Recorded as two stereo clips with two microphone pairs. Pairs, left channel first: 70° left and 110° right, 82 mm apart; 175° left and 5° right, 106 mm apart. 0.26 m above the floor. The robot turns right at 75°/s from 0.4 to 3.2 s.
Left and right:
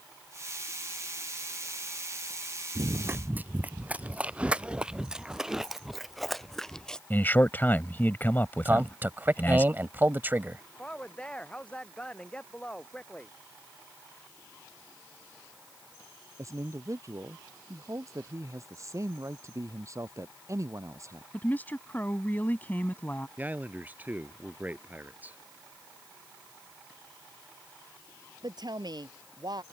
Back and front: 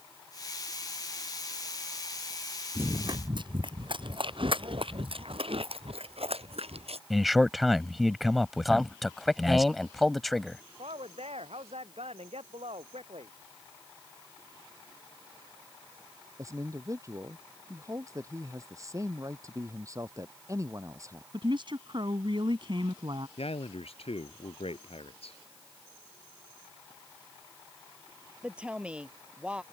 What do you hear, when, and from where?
2.8 s running footsteps: 80° right; by 7.0 s 10° right
7.1 s a man speaking: 85° left
8.7 s a man speaking: 95° right
10.8 s a woman speaking: 5° right
16.4 s a man speaking: 60° right
21.3 s a woman speaking: 5° left
23.4 s a man speaking: straight behind
28.4 s a woman speaking: 85° right